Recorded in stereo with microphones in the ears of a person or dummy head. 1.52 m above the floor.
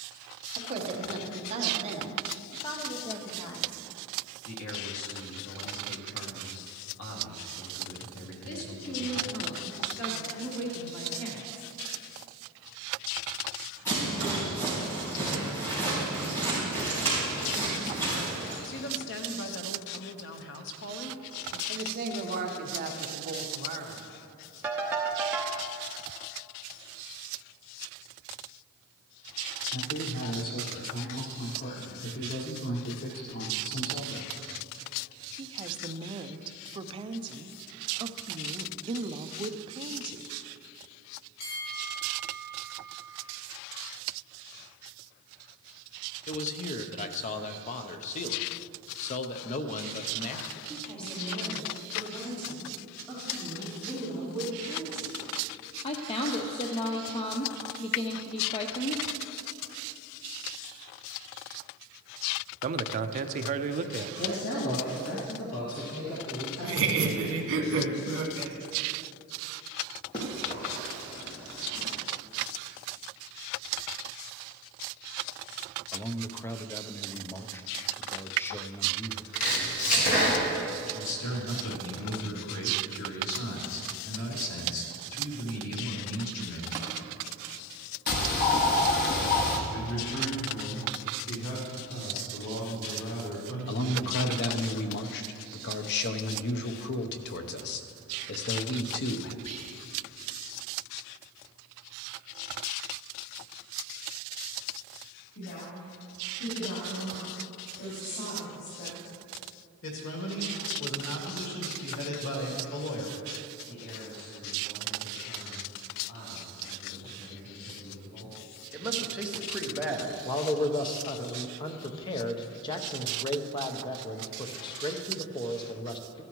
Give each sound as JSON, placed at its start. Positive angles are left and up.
{"t": 0.6, "sound": "a woman speaking", "side_deg": -35, "distance_m": 1.4}
{"t": 2.5, "sound": "a woman speaking", "side_deg": 25, "distance_m": 1.6}
{"t": 4.5, "sound": "a man speaking", "side_deg": 80, "distance_m": 2.5}
{"t": 8.4, "sound": "a woman speaking", "side_deg": 85, "distance_m": 1.8}
{"t": 13.8, "sound": "a rattle", "side_deg": 15, "distance_m": 4.5}
{"t": 18.6, "sound": "a woman speaking", "side_deg": 65, "distance_m": 1.2}
{"t": 21.7, "sound": "a man speaking", "side_deg": -50, "distance_m": 1.2}
{"t": 24.6, "sound": "a ringtone", "side_deg": -5, "distance_m": 1.1}
{"t": 29.7, "sound": "a man speaking", "side_deg": 60, "distance_m": 4.5}
{"t": 35.4, "sound": "a woman speaking", "side_deg": -30, "distance_m": 0.6}
{"t": 41.4, "sound": "a bell", "side_deg": 50, "distance_m": 3.5}
{"t": 46.3, "sound": "a man speaking", "side_deg": 40, "distance_m": 0.7}
{"t": 50.7, "sound": "a woman speaking", "side_deg": 5, "distance_m": 4.0}
{"t": 55.8, "sound": "a woman speaking", "side_deg": 35, "distance_m": 0.7}
{"t": 62.6, "sound": "a man speaking", "side_deg": -40, "distance_m": 0.6}
{"t": 64.2, "sound": "a man speaking", "side_deg": 50, "distance_m": 1.9}
{"t": 66.6, "sound": "laughter", "side_deg": -75, "distance_m": 1.8}
{"t": 70.1, "sound": "running footsteps", "side_deg": 35, "distance_m": 4.0}
{"t": 75.9, "sound": "a man speaking", "side_deg": 15, "distance_m": 0.6}
{"t": 79.3, "sound": "chopping", "side_deg": 45, "distance_m": 4.0}
{"t": 80.9, "sound": "a man speaking", "side_deg": 85, "distance_m": 2.5}
{"t": 86.8, "sound": "tapping", "side_deg": -20, "distance_m": 1.7}
{"t": 88.1, "sound": "a bird", "side_deg": 50, "distance_m": 1.3}
{"t": 89.7, "sound": "a man speaking", "side_deg": 85, "distance_m": 4.0}
{"t": 93.7, "sound": "a man speaking", "side_deg": 60, "distance_m": 0.9}
{"t": 99.5, "sound": "whispering", "side_deg": -40, "distance_m": 0.8}
{"t": 105.3, "sound": "a woman speaking", "side_deg": 75, "distance_m": 3.5}
{"t": 109.8, "sound": "a man speaking", "side_deg": 70, "distance_m": 2.0}
{"t": 113.7, "sound": "a man speaking", "side_deg": 65, "distance_m": 3.5}
{"t": 118.7, "sound": "a man speaking", "side_deg": -5, "distance_m": 1.3}
{"t": 120.2, "sound": "a man speaking", "side_deg": 25, "distance_m": 0.9}